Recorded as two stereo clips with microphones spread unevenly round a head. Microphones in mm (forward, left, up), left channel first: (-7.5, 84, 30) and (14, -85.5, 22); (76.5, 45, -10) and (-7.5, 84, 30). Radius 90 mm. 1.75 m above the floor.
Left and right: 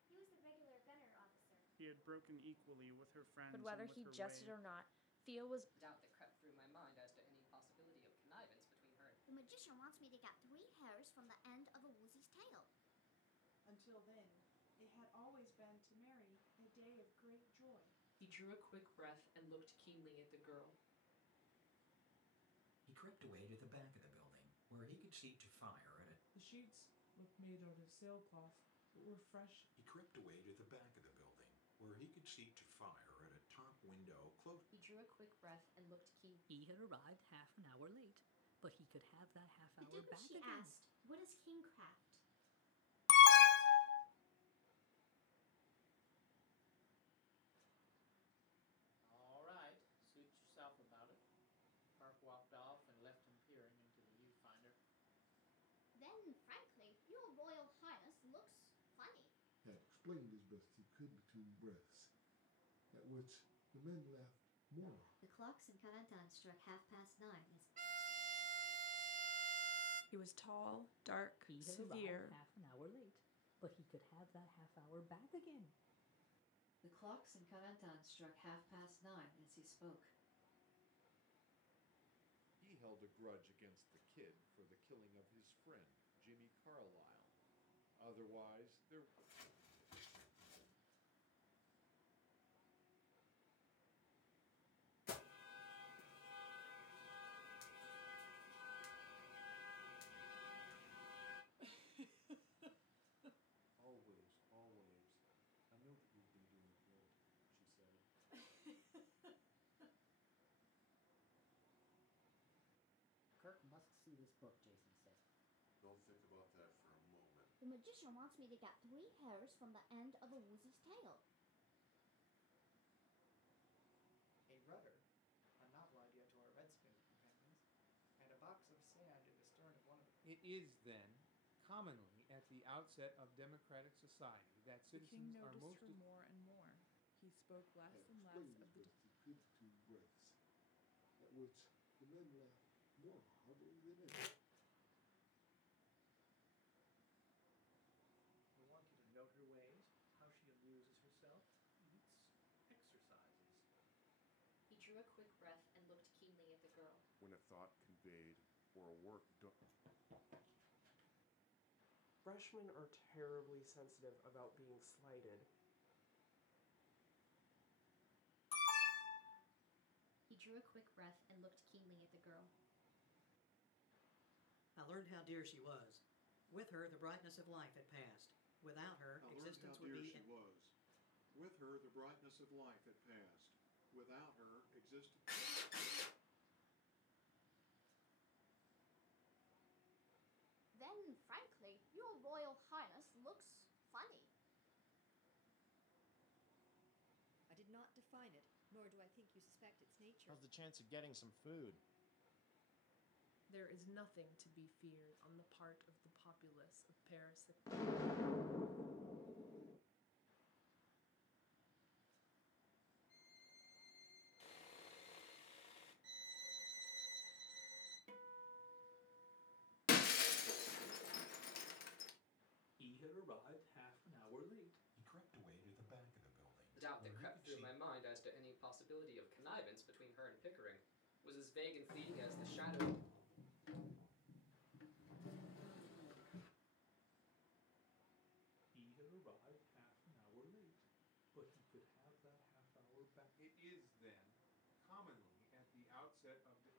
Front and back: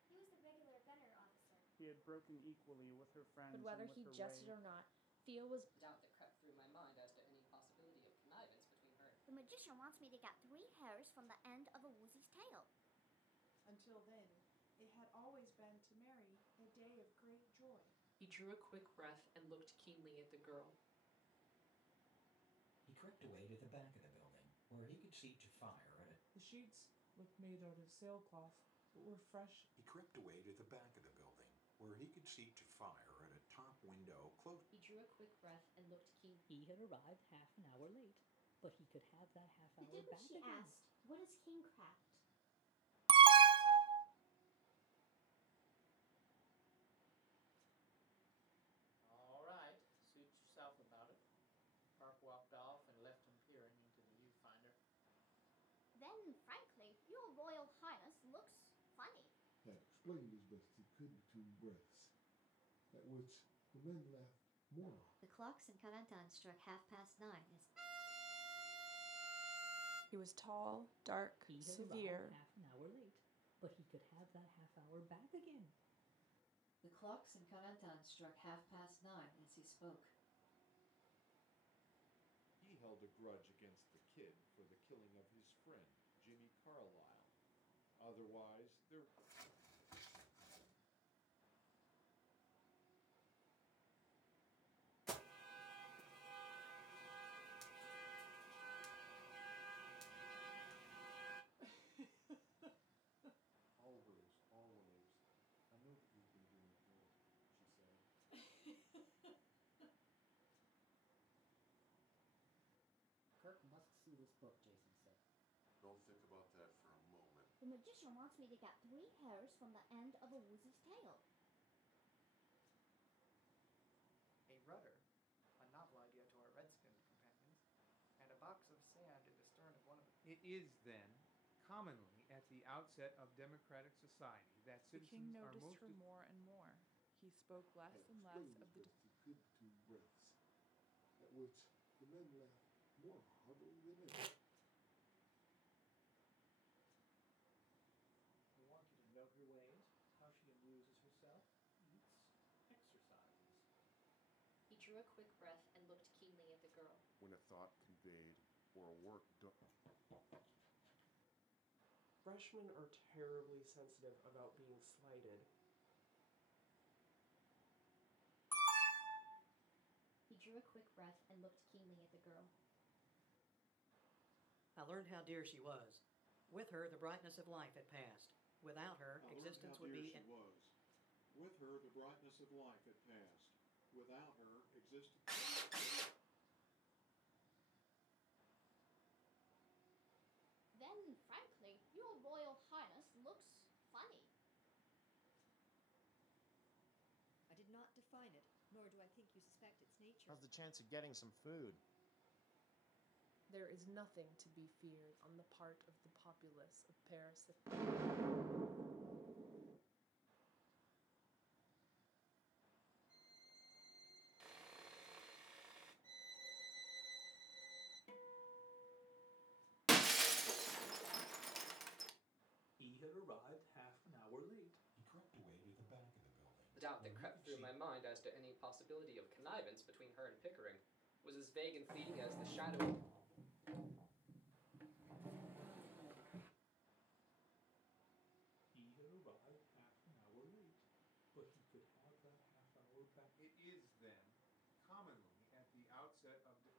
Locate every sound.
0.1 s a woman speaking: 30° left, 4 m
1.8 s a man speaking: 100° right, 0.7 m
3.5 s a woman speaking: 170° right, 0.7 m
5.8 s a man speaking: 10° left, 3.5 m
9.3 s a woman speaking: 85° left, 1.0 m
13.7 s a woman speaking: 40° left, 4.5 m
18.2 s a woman speaking: 70° left, 4 m
22.9 s a man speaking: 75° right, 2.5 m
26.4 s a woman speaking: 105° left, 1.4 m
29.8 s a man speaking: 100° left, 2 m
34.7 s a woman speaking: 155° right, 1.8 m
36.5 s a man speaking: 90° right, 0.6 m
39.8 s a woman speaking: 95° right, 1.2 m
43.1 s an alarm: 115° left, 0.7 m
49.0 s a man speaking: 30° left, 3.5 m
56.0 s a woman speaking: 55° left, 1.0 m
59.6 s a man speaking: 80° right, 1.6 m
65.2 s a woman speaking: 75° left, 1.2 m
67.8 s a violin: 130° right, 0.8 m
70.1 s a woman speaking: 115° left, 0.9 m
71.5 s a man speaking: 170° left, 0.9 m
76.8 s a woman speaking: 10° left, 3 m
82.6 s a man speaking: 45° right, 1.1 m
89.2 s scissors: 40° left, 5 m
95.1 s an alarm: 60° left, 3.5 m
101.6 s a giggle: 145° right, 1.1 m
103.8 s a man speaking: 135° right, 1.7 m
108.3 s a giggle: 5° right, 2.5 m
113.4 s a man speaking: 170° right, 1.5 m
115.8 s a man speaking: 60° left, 3.5 m
117.6 s a woman speaking: 145° right, 0.7 m
124.5 s a man speaking: 50° left, 2.5 m
130.2 s a man speaking: 135° right, 0.8 m
134.9 s a woman speaking: 100° left, 0.8 m
137.9 s a man speaking: 35° left, 4 m
144.1 s tape being pulled: 125° left, 1.0 m
148.6 s a man speaking: 55° right, 2.5 m
154.7 s a woman speaking: 55° left, 4.5 m
157.2 s a man speaking: 20° left, 0.9 m
159.6 s running footsteps: 35° right, 2.5 m; by 161.1 s 80° right, 2.5 m
162.2 s a woman speaking: 170° left, 1.6 m
168.5 s an alarm: 45° left, 4.5 m
170.3 s a woman speaking: 105° right, 1.2 m
174.8 s a man speaking: 85° left, 1.8 m
179.2 s a man speaking: 50° right, 2.5 m
185.3 s a drill: 60° left, 4 m
190.7 s a woman speaking: 160° right, 1.3 m
197.5 s a woman speaking: 30° right, 1.1 m
200.3 s a man speaking: 30° left, 0.8 m
203.5 s a woman speaking: 105° left, 1.0 m
207.7 s an explosion: 160° left, 1.3 m
213.1 s a violin: 85° left, 5 m
214.4 s sawing: 120° left, 1.7 m
216.0 s a violin: 105° right, 1.9 m
218.1 s a guitar: 40° right, 1.1 m
219.9 s breaking glass: 85° left, 1.4 m
222.8 s a man speaking: 35° left, 4.5 m
225.0 s a man speaking: 155° right, 2.5 m
226.8 s a man speaking: 75° left, 4 m
231.9 s a sliding door: 85° left, 1.5 m
238.7 s a man speaking: 10° left, 1.8 m
243.4 s a man speaking: 25° left, 3.5 m